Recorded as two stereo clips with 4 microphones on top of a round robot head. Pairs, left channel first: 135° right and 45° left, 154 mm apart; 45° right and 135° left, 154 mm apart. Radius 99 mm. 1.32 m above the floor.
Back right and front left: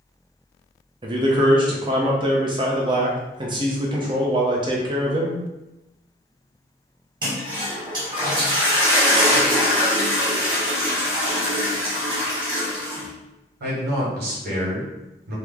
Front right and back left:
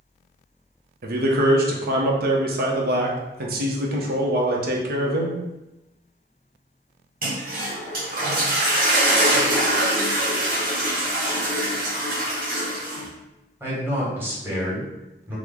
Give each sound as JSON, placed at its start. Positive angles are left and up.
{"t": 1.0, "sound": "a man speaking", "azimuth_deg": 110, "distance_m": 0.6}
{"t": 7.2, "sound": "a toilet flushing", "azimuth_deg": 110, "distance_m": 1.6}
{"t": 13.6, "sound": "a man speaking", "azimuth_deg": 60, "distance_m": 1.3}